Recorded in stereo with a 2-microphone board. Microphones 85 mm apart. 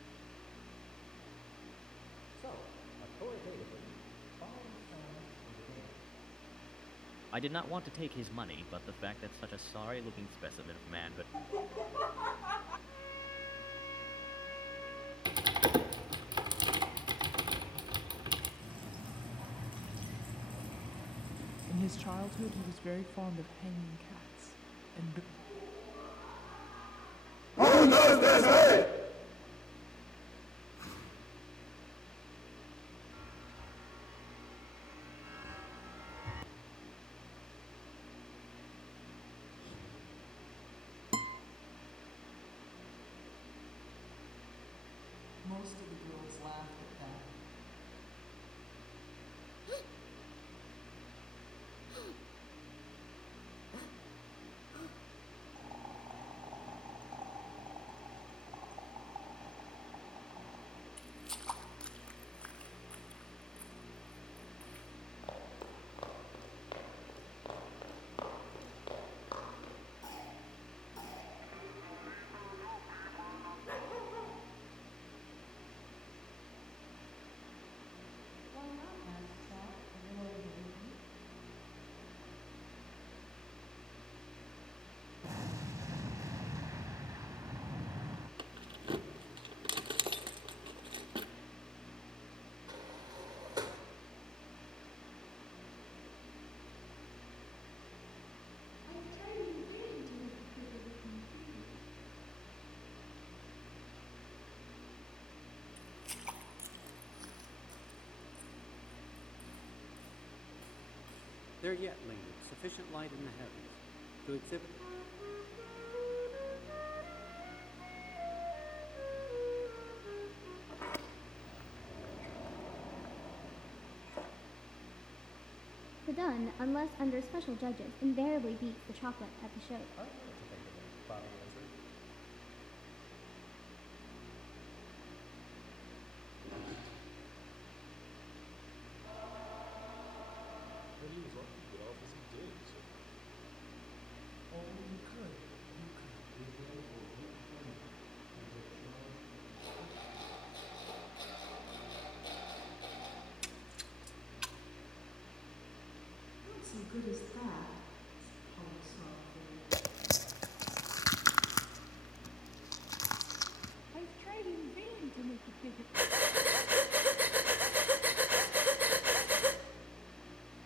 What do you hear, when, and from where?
2.4 s a man speaking: 65° left (ahead or behind), 1.9 m; by 6.0 s 40° left (ahead or behind), 5.5 m
7.3 s a man speaking: 15° right (ahead or behind), 0.5 m
11.3 s laughter: 25° left (ahead or behind), 0.6 m
12.9 s a trumpet: 35° left (ahead or behind), 2.5 m
15.2 s typing on a keyboard: 60° right (ahead or behind), 1.3 m
18.6 s dripping: 80° right, 7 m
21.7 s a woman speaking: 5° right (ahead or behind), 0.8 m
25.3 s laughter: 40° left (ahead or behind), 7.5 m
27.6 s a shout: 35° left (ahead or behind), 1.2 m
30.8 s a whoosh: 35° left (ahead or behind), 6 m
33.1 s a chime: 30° right (ahead or behind), 1.0 m
39.5 s a whoosh: 80° left, 7 m
41.1 s a guitar: 85° right, 0.6 m
45.4 s a woman speaking: 60° right (ahead or behind), 4 m
49.7 s a gasp: 55° left (ahead or behind), 0.6 m
55.5 s boiling: 65° right (ahead or behind), 5.5 m
61.0 s footsteps: 5° right (ahead or behind), 0.8 m; by 64.9 s 20° left (ahead or behind), 4 m
65.2 s running footsteps: 75° left (ahead or behind), 5.5 m; by 69.8 s 80° left, 8.5 m
70.0 s a cough: 45° left (ahead or behind), 9.5 m
71.4 s singing: 35° right (ahead or behind), 2.5 m
73.7 s a dog barking: 20° left (ahead or behind), 3.5 m
78.5 s a woman speaking: 5° left (ahead or behind), 4.5 m
85.2 s an explosion: 40° right (ahead or behind), 0.6 m
88.4 s keys jangling: 70° right (ahead or behind), 1.1 m
92.7 s a sliding door: 55° right (ahead or behind), 2 m
98.9 s a man speaking: 45° left (ahead or behind), 7 m
105.8 s footsteps: 30° left (ahead or behind), 1.0 m; by 111.3 s 70° right (ahead or behind), 7 m
111.6 s a man speaking: 20° left (ahead or behind), 1.3 m
114.8 s a flute: 25° right (ahead or behind), 2 m
120.7 s a sliding door: 30° left (ahead or behind), 1.7 m
126.1 s a woman speaking: 10° right (ahead or behind), 0.9 m
130.0 s a man speaking: 25° left (ahead or behind), 3.5 m
136.3 s a drawer: 70° right (ahead or behind), 8.5 m
139.0 s singing: 80° right, 6 m
140.9 s a man speaking: 70° right (ahead or behind), 2.5 m
144.5 s a woman speaking: 60° right (ahead or behind), 3 m
146.3 s a man speaking: 55° right (ahead or behind), 7.5 m
149.6 s an alarm clock: 60° left (ahead or behind), 8 m
153.2 s a splash: 10° right (ahead or behind), 1.3 m
156.4 s a woman speaking: 55° left (ahead or behind), 8.5 m
159.7 s tearing paper: 40° left (ahead or behind), 0.9 m
163.9 s a man speaking: 25° left (ahead or behind), 1.4 m
165.9 s breathing: 20° right (ahead or behind), 1.0 m